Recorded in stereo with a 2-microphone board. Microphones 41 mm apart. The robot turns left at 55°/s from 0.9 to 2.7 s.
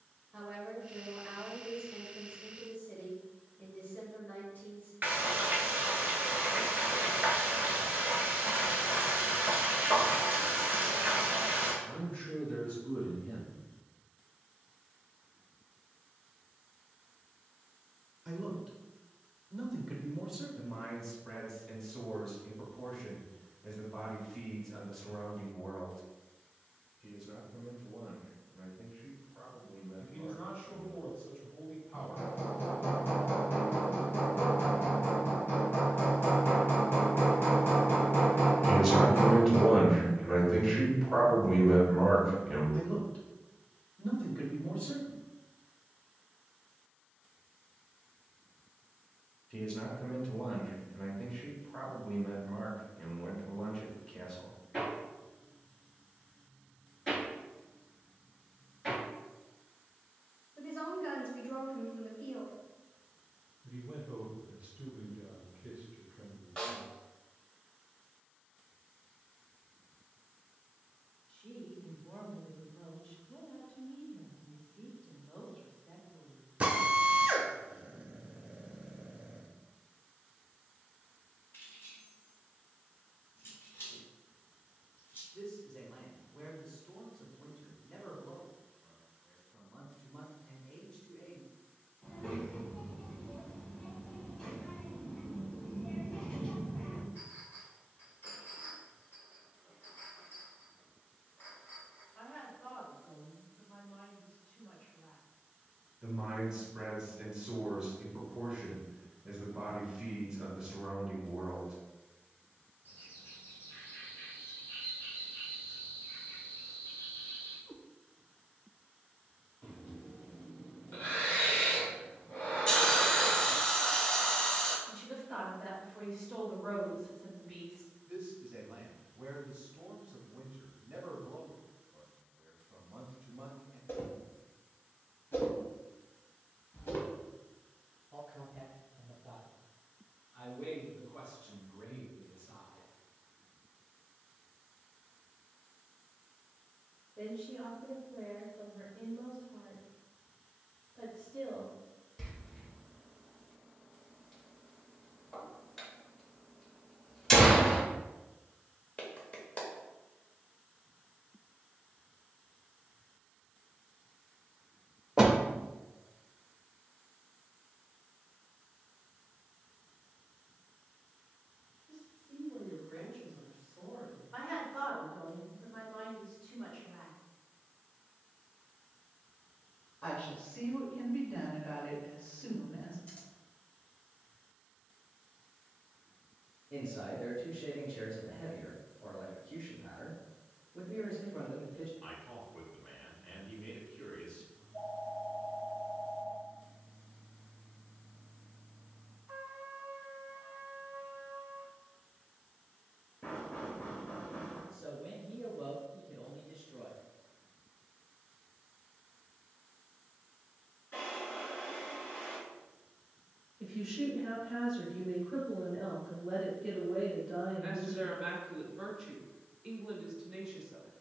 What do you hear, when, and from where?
0.3 s a woman speaking: 150° right, 1.2 m; by 4.9 s 110° left, 1.2 m
5.0 s frying: 45° right (ahead or behind), 0.9 m
11.8 s a man speaking: 35° left (ahead or behind), 1.4 m
18.2 s a man speaking: 10° right (ahead or behind), 0.8 m
20.6 s a man speaking: 10° left (ahead or behind), 1.0 m
27.0 s a man speaking: 10° right (ahead or behind), 1.3 m
30.0 s a man speaking: 35° left (ahead or behind), 1.8 m
31.9 s hammering: 60° left (ahead or behind), 1.7 m
38.6 s a man speaking: 5° left (ahead or behind), 1.5 m
42.7 s a man speaking: 30° left (ahead or behind), 1.2 m
49.5 s a man speaking: 20° left (ahead or behind), 0.8 m
54.7 s hammering: 10° left (ahead or behind), 1.4 m
60.6 s a woman speaking: 45° left (ahead or behind), 1.2 m
63.6 s a man speaking: 35° right (ahead or behind), 1.2 m
66.6 s a snare drum: 25° left (ahead or behind), 0.8 m
71.3 s a woman speaking: 25° left (ahead or behind), 0.8 m
76.6 s a drill: 35° right (ahead or behind), 0.5 m
81.5 s keys jangling: 65° left (ahead or behind), 1.9 m
85.3 s a man speaking: 15° left (ahead or behind), 0.9 m
92.0 s a child speaking: 20° left (ahead or behind), 1.1 m
97.2 s a clink: 70° left (ahead or behind), 1.9 m
102.2 s a woman speaking: 30° left (ahead or behind), 1.5 m
106.0 s a man speaking: 15° right (ahead or behind), 1.4 m
112.8 s a bird: 75° left (ahead or behind), 1.8 m
117.7 s a cat meowing: 25° left (ahead or behind), 0.6 m
119.6 s breathing: 50° left (ahead or behind), 1.5 m
122.7 s a hiss: 20° left (ahead or behind), 0.5 m
124.9 s a woman speaking: 5° left (ahead or behind), 1.2 m
128.1 s a man speaking: 30° right (ahead or behind), 1.2 m
133.9 s a whoosh: 65° left (ahead or behind), 0.6 m
138.1 s a man speaking: 10° right (ahead or behind), 1.0 m
140.3 s a man speaking: 50° left (ahead or behind), 1.4 m
147.2 s a woman speaking: 20° left (ahead or behind), 1.0 m
152.2 s a door slam: 10° left (ahead or behind), 0.7 m
159.0 s a clap: 35° left (ahead or behind), 0.7 m
165.2 s a door slam: 15° right (ahead or behind), 0.5 m
171.9 s a woman speaking: 5° right (ahead or behind), 1.5 m
174.3 s a woman speaking: 20° left (ahead or behind), 1.4 m
180.0 s a woman speaking: 35° left (ahead or behind), 1.1 m
183.1 s scissors: 35° left (ahead or behind), 0.8 m
186.7 s a man speaking: 15° left (ahead or behind), 1.2 m
192.0 s a man speaking: 20° left (ahead or behind), 0.9 m
194.6 s a phone ringing: 40° left (ahead or behind), 0.9 m
199.3 s a trumpet: 70° right (ahead or behind), 0.8 m
203.2 s knocking: 40° left (ahead or behind), 0.7 m
204.7 s a man speaking: 5° right (ahead or behind), 0.9 m
210.9 s a drawer: 60° left (ahead or behind), 1.8 m
213.6 s a woman speaking: 10° right (ahead or behind), 0.9 m
217.6 s a woman speaking: 10° right (ahead or behind), 0.8 m